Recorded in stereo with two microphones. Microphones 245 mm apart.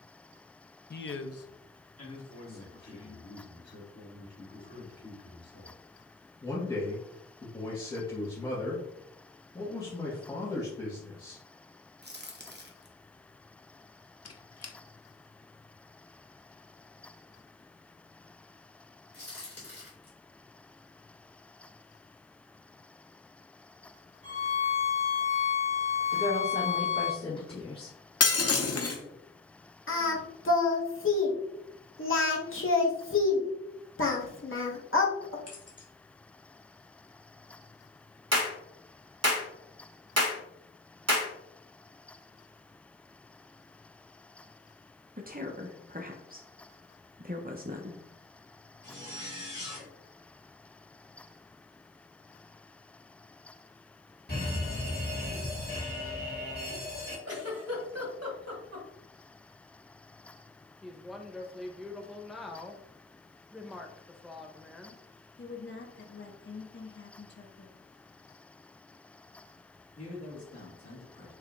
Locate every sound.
0.9 s a man speaking: 40° left (ahead or behind), 0.5 m; by 3.3 s 65° left (ahead or behind), 2 m
2.5 s a man speaking: 50° left (ahead or behind), 2.5 m
6.4 s a man speaking: 20° left (ahead or behind), 1.2 m
12.0 s a crack: 45° right (ahead or behind), 0.9 m
14.2 s a squeak: 80° left, 0.7 m
19.1 s a crack: 75° left (ahead or behind), 2.5 m
24.2 s a violin: 55° left (ahead or behind), 2.5 m
26.1 s a woman speaking: 40° left (ahead or behind), 1.5 m
28.2 s breaking glass: 75° left (ahead or behind), 0.9 m
29.9 s singing: 55° left (ahead or behind), 0.9 m
35.5 s keys jangling: 75° left (ahead or behind), 2 m
38.3 s a clap: 80° right, 1.0 m
45.2 s a woman speaking: 35° right (ahead or behind), 0.5 m
48.8 s a zipper: 30° right (ahead or behind), 1.7 m
54.3 s an alarm: 40° left (ahead or behind), 2 m
57.3 s a giggle: 75° right (ahead or behind), 1.3 m
60.8 s a woman speaking: centre (ahead or behind), 0.7 m
65.4 s a woman speaking: 50° left (ahead or behind), 1.1 m
70.0 s a man speaking: 60° left (ahead or behind), 1.8 m